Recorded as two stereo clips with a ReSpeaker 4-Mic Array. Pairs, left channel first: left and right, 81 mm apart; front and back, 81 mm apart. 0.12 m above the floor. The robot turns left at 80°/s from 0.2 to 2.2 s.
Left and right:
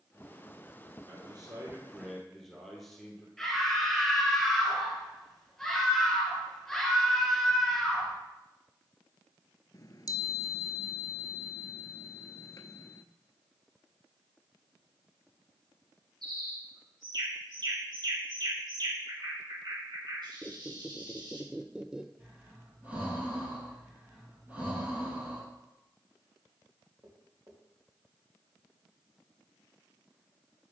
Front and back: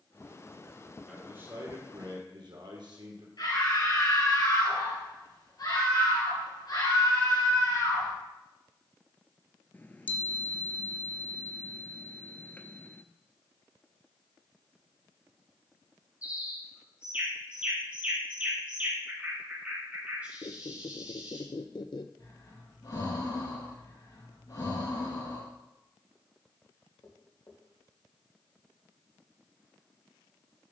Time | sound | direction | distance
1.1 | a man speaking | 95° right | 2.5 m
3.4 | a scream | 5° left | 3 m
9.7 | a chime | 65° left | 0.7 m
16.2 | a bird | 110° right | 3 m
20.4 | a squeak | 10° right | 0.6 m
22.2 | breathing | 25° right | 3 m
27.0 | tapping | 40° right | 3 m